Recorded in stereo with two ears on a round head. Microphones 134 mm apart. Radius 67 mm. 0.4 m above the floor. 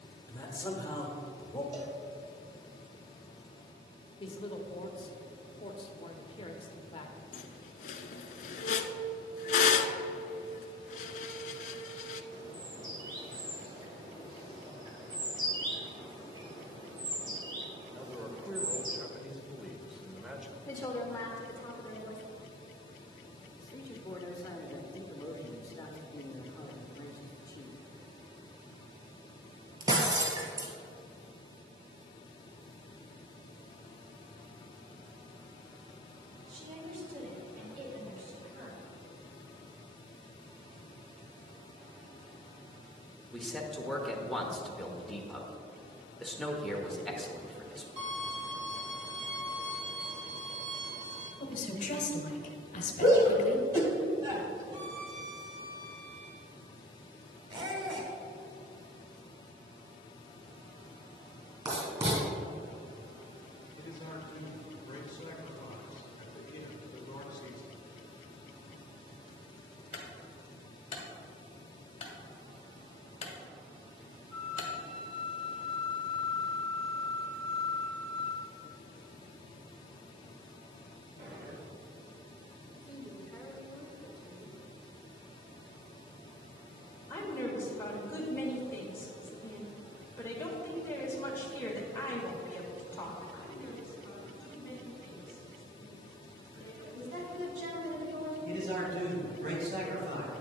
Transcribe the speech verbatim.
And that somehow, whoa. These little ports, ports weren't curious in fact. Now there are clear old Japanese beliefs in the magic. The children laughed at the top of their voice. Switches board outside and think the motion starts doing their heart and branches the cheek. She understood it, and it understood her. We set to work at once to build the depot. The snow here was excellent for this one. What was her dress like? asked Betty quickly. About a good many things, said Ian, but I don't think there is much here that I won't be able to talk about. I'm nervous about a good many things. Is that good, gentlemen? It is our duty to break sacrifice.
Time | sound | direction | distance
0.3 | a man speaking | 25° left (ahead or behind) | 1.1 m
1.7 | a cowbell | 30° right (ahead or behind) | 1.9 m
4.2 | a man speaking | 35° left (ahead or behind) | 0.9 m
7.3 | a squeak | 55° left (ahead or behind) | 0.5 m
12.3 | a bird | 25° right (ahead or behind) | 1.9 m
17.9 | a man speaking | 5° right (ahead or behind) | 1.0 m
20.7 | a woman speaking | 20° left (ahead or behind) | 1.2 m
23.6 | a man speaking | 25° left (ahead or behind) | 0.9 m
29.8 | breaking glass | 25° right (ahead or behind) | 1.3 m
36.5 | a woman speaking | 50° right (ahead or behind) | 2.5 m
43.3 | a man speaking | centre (ahead or behind) | 1.0 m
48.0 | a violin | 55° right (ahead or behind) | 2.5 m
51.4 | a woman speaking | 50° left (ahead or behind) | 1.2 m
53.0 | a shout | 25° right (ahead or behind) | 2 m
54.7 | a violin | 30° right (ahead or behind) | 3 m
57.5 | a squeak | 30° right (ahead or behind) | 1.8 m
61.6 | writing | 30° right (ahead or behind) | 3 m
63.7 | a man speaking | 30° left (ahead or behind) | 1.6 m
69.9 | a clunk | 35° left (ahead or behind) | 1.7 m
74.3 | a flute | 5° right (ahead or behind) | 1.1 m
81.2 | a gunshot | 70° right (ahead or behind) | 3 m
82.7 | a woman speaking | centre (ahead or behind) | 1.3 m
87.1 | a woman speaking | 20° left (ahead or behind) | 1.6 m
93.3 | a woman speaking | 15° left (ahead or behind) | 3.5 m
96.9 | a woman speaking | 55° right (ahead or behind) | 2.5 m
98.5 | a man speaking | 55° right (ahead or behind) | 3 m